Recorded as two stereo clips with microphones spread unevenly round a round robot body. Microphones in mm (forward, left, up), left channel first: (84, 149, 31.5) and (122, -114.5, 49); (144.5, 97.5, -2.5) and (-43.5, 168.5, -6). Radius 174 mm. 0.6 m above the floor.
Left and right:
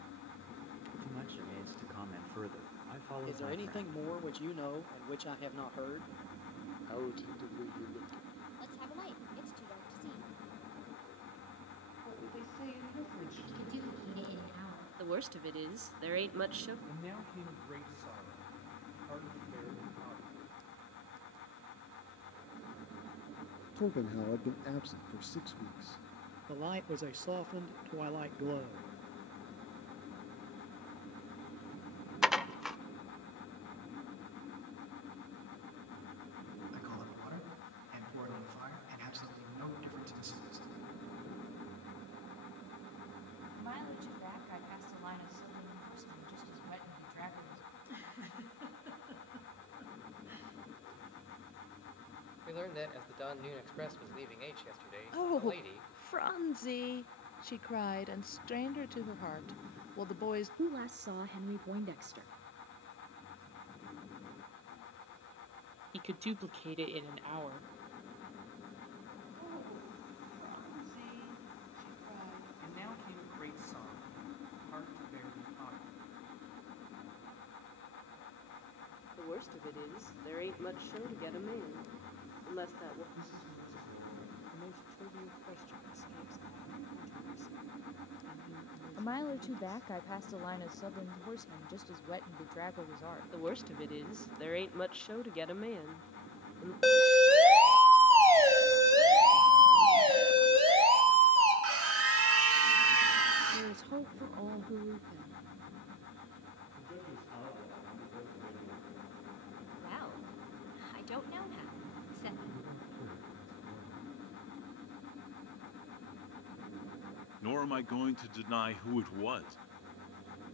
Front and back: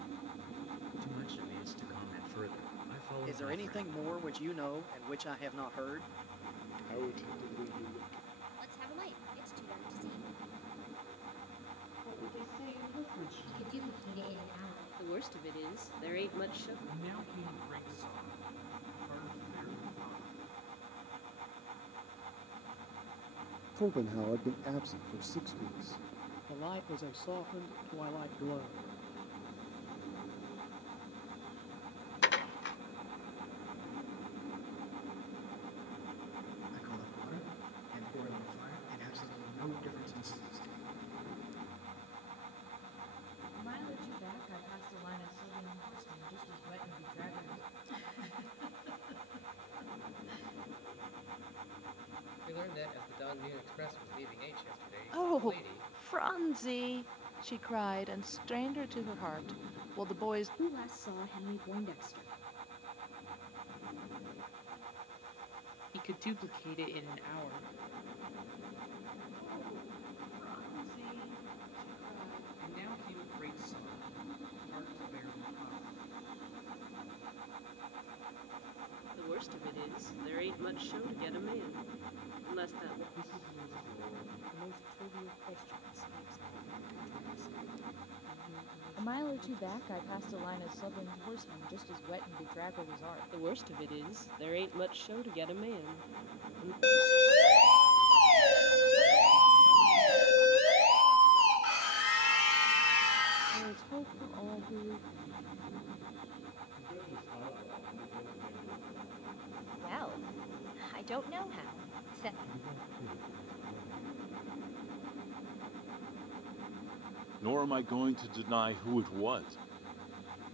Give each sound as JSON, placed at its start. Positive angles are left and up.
{"t": 1.0, "sound": "a man speaking", "azimuth_deg": -165, "distance_m": 2.0}
{"t": 3.2, "sound": "a man speaking", "azimuth_deg": 70, "distance_m": 1.2}
{"t": 6.9, "sound": "a man speaking", "azimuth_deg": 30, "distance_m": 1.3}
{"t": 8.6, "sound": "a woman speaking", "azimuth_deg": 160, "distance_m": 1.6}
{"t": 12.1, "sound": "a woman speaking", "azimuth_deg": 35, "distance_m": 5.5}
{"t": 13.5, "sound": "a woman speaking", "azimuth_deg": -40, "distance_m": 7.0}
{"t": 15.0, "sound": "a woman speaking", "azimuth_deg": -60, "distance_m": 1.0}
{"t": 16.9, "sound": "a man speaking", "azimuth_deg": -165, "distance_m": 3.0}
{"t": 23.8, "sound": "a man speaking", "azimuth_deg": 90, "distance_m": 0.8}
{"t": 26.5, "sound": "a man speaking", "azimuth_deg": -55, "distance_m": 0.7}
{"t": 32.2, "sound": "dishes clattering", "azimuth_deg": 10, "distance_m": 1.4}
{"t": 36.7, "sound": "a man speaking", "azimuth_deg": -75, "distance_m": 7.5}
{"t": 43.6, "sound": "a woman speaking", "azimuth_deg": -90, "distance_m": 5.0}
{"t": 47.7, "sound": "a giggle", "azimuth_deg": 0, "distance_m": 9.0}
{"t": 52.5, "sound": "a man speaking", "azimuth_deg": 10, "distance_m": 3.0}
{"t": 55.1, "sound": "a woman speaking", "azimuth_deg": 65, "distance_m": 0.7}
{"t": 60.6, "sound": "a woman speaking", "azimuth_deg": -45, "distance_m": 1.2}
{"t": 65.9, "sound": "a woman speaking", "azimuth_deg": -20, "distance_m": 1.4}
{"t": 69.3, "sound": "a woman speaking", "azimuth_deg": -20, "distance_m": 7.0}
{"t": 72.6, "sound": "a man speaking", "azimuth_deg": 20, "distance_m": 7.0}
{"t": 79.2, "sound": "a woman speaking", "azimuth_deg": 175, "distance_m": 1.6}
{"t": 83.2, "sound": "a man speaking", "azimuth_deg": -55, "distance_m": 7.0}
{"t": 84.5, "sound": "a man speaking", "azimuth_deg": 35, "distance_m": 2.5}
{"t": 89.0, "sound": "a woman speaking", "azimuth_deg": 35, "distance_m": 0.6}
{"t": 93.3, "sound": "a woman speaking", "azimuth_deg": 175, "distance_m": 0.7}
{"t": 96.8, "sound": "a siren", "azimuth_deg": 10, "distance_m": 5.5}
{"t": 101.6, "sound": "a scream", "azimuth_deg": -45, "distance_m": 4.5}
{"t": 103.5, "sound": "a woman speaking", "azimuth_deg": -85, "distance_m": 0.6}
{"t": 106.8, "sound": "a man speaking", "azimuth_deg": 20, "distance_m": 9.5}
{"t": 109.7, "sound": "a woman speaking", "azimuth_deg": 75, "distance_m": 3.0}
{"t": 112.4, "sound": "a man speaking", "azimuth_deg": -140, "distance_m": 3.0}
{"t": 117.4, "sound": "a man speaking", "azimuth_deg": 95, "distance_m": 1.0}